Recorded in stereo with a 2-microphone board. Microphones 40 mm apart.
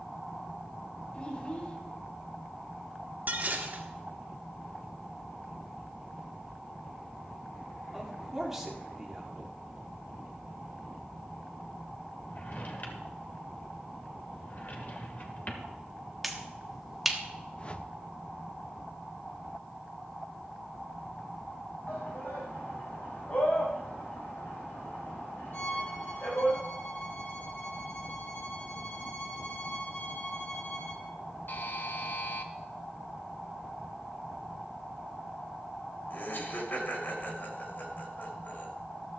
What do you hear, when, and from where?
1.1 s a child speaking: 30° left (ahead or behind), 5.5 m
3.3 s dishes clattering: 45° right (ahead or behind), 1.6 m
7.9 s a man speaking: 5° right (ahead or behind), 2.5 m
12.3 s a drawer: 45° left (ahead or behind), 1.8 m
16.2 s a finger snap: centre (ahead or behind), 1.2 m
17.6 s a whoosh: 30° left (ahead or behind), 0.6 m
21.9 s a shout: 60° left (ahead or behind), 6.5 m
25.5 s a violin: 65° left (ahead or behind), 2.5 m
31.5 s a buzzer: 60° left (ahead or behind), 1.1 m
36.1 s laughter: 55° left (ahead or behind), 3.5 m